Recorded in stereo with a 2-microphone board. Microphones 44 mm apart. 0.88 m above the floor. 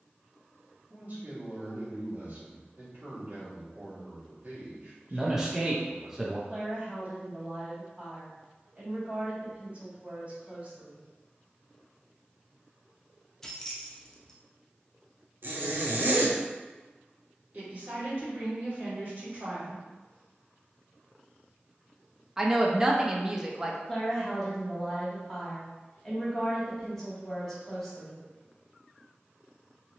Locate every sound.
0.9 s a man speaking: 50° right (ahead or behind), 1.6 m
5.1 s a man speaking: 15° right (ahead or behind), 0.5 m
6.5 s a woman speaking: 35° right (ahead or behind), 1.8 m
13.4 s keys jangling: 15° left (ahead or behind), 0.5 m
15.4 s a zipper: 60° right (ahead or behind), 0.6 m
17.5 s a woman speaking: 60° right (ahead or behind), 1.9 m
22.4 s a woman speaking: 10° right (ahead or behind), 0.5 m
23.9 s a woman speaking: 5° left (ahead or behind), 1.4 m